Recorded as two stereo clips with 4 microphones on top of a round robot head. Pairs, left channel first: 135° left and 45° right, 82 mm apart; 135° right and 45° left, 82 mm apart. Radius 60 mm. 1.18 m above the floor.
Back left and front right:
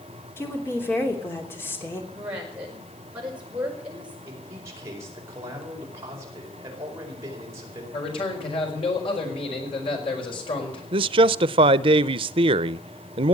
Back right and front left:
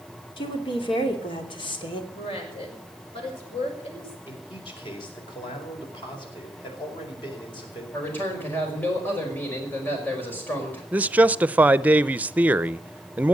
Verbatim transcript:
You would be very glad to stay. Granted, but it's worth it. In each case, the collateral deposited had already been insufficient. A return can have no other meaning than that there was a strong... This justified Davy's theory,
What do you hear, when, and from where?
0.4 s a woman speaking: 160° right, 3 m
2.1 s a woman speaking: 120° right, 5.5 m
4.3 s a man speaking: 105° right, 4.5 m
7.9 s a man speaking: 160° left, 5 m
10.9 s a man speaking: 25° right, 0.6 m